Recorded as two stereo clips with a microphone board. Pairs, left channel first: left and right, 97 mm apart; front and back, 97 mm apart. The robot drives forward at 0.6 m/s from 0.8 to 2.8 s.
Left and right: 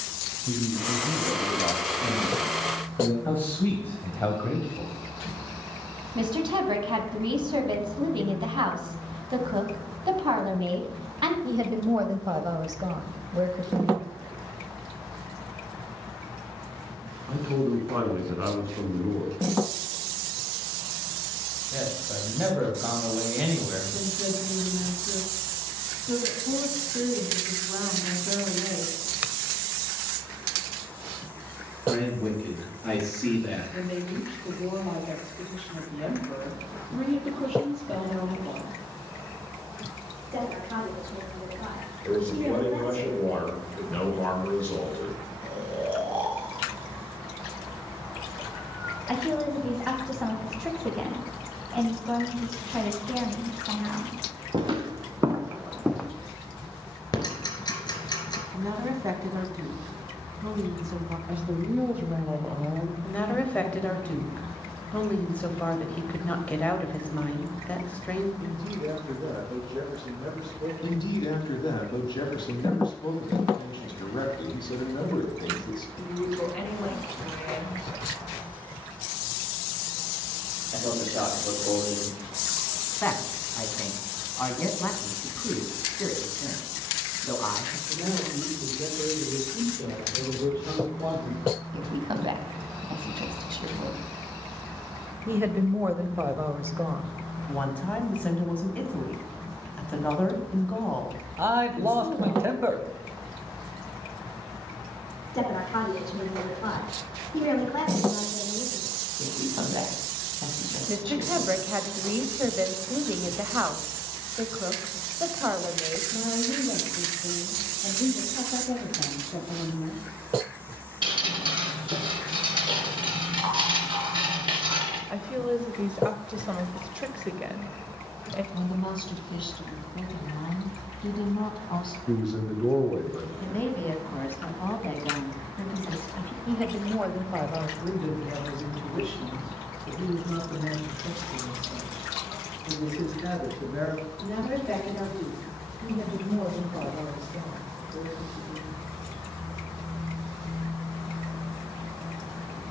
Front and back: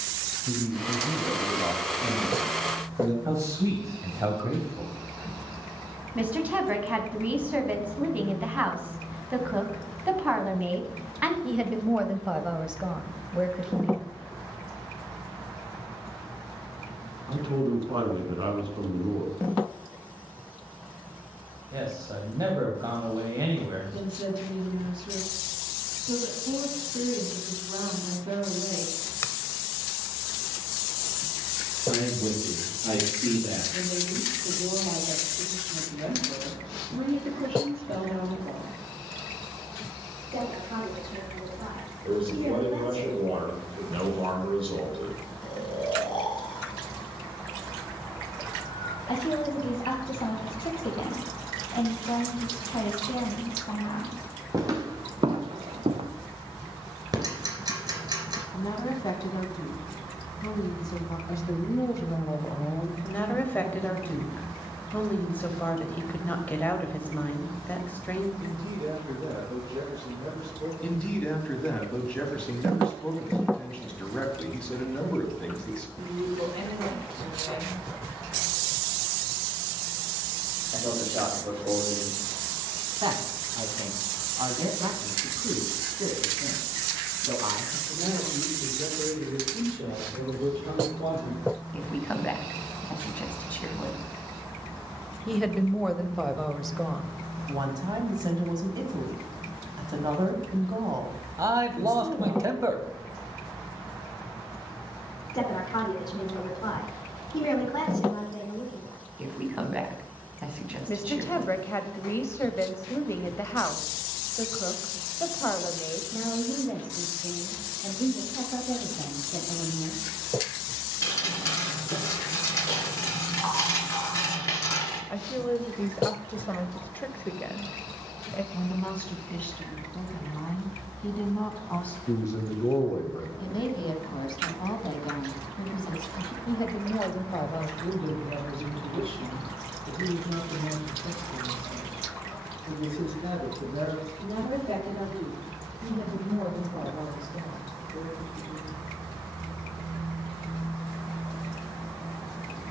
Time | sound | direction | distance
0.5 | a man speaking | 95° left | 1.7 m
3.2 | a man speaking | 145° left | 1.8 m
6.2 | a woman speaking | 110° right | 1.9 m
11.4 | a woman speaking | 105° right | 1.3 m
17.3 | a man speaking | 150° right | 2.5 m
21.7 | a man speaking | 165° right | 2 m
23.9 | a woman speaking | 155° right | 3 m
29.2 | a finger snap | 30° right | 0.8 m
31.9 | a man speaking | straight behind | 6 m
33.7 | a woman speaking | 175° right | 6.5 m
40.3 | a woman speaking | 150° right | 7 m
42.0 | a man speaking | 165° left | 5 m
45.4 | snoring | 20° right | 2 m
49.1 | a woman speaking | 5° right | 1.6 m
54.5 | footsteps | 125° right | 2 m
57.1 | ticking | 135° left | 3 m
58.5 | a woman speaking | 40° right | 2 m
61.3 | a woman speaking | 25° right | 1.4 m
63.0 | a woman speaking | 40° left | 1.6 m
68.4 | a man speaking | 140° right | 5.5 m
70.8 | a man speaking | 75° left | 2.5 m
76.0 | a woman speaking | 170° left | 3 m
80.7 | a man speaking | 135° right | 6.5 m
83.0 | a man speaking | 160° left | 1.9 m
87.9 | a man speaking | 140° right | 8 m
91.7 | a woman speaking | 70° right | 1.5 m
95.3 | a woman speaking | 90° right | 0.9 m
97.4 | a woman speaking | 160° left | 2 m
101.4 | a man speaking | 140° right | 1.3 m
105.3 | a woman speaking | 50° left | 2 m
109.2 | a woman speaking | 105° right | 2 m
110.9 | a woman speaking | 40° right | 1.1 m
116.1 | a woman speaking | 65° left | 1.4 m
121.0 | dripping | 55° right | 3 m
125.1 | a woman speaking | 30° right | 0.9 m
128.5 | a woman speaking | 70° left | 2.0 m
132.1 | a man speaking | 5° right | 1.4 m
133.4 | a woman speaking | 25° left | 1.7 m
136.4 | a woman speaking | 10° right | 1.2 m
137.8 | a man speaking | 170° right | 4.5 m
144.2 | a woman speaking | straight behind | 6 m
145.8 | a woman speaking | 145° right | 7.5 m